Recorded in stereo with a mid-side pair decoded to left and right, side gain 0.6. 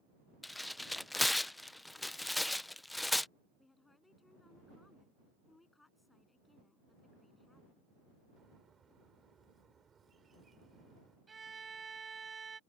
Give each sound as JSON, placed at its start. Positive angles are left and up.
{"t": 0.4, "sound": "tearing paper", "azimuth_deg": 10}
{"t": 3.6, "sound": "a woman speaking", "azimuth_deg": 15}
{"t": 8.4, "sound": "a bird", "azimuth_deg": -30}
{"t": 11.3, "sound": "a violin", "azimuth_deg": -25}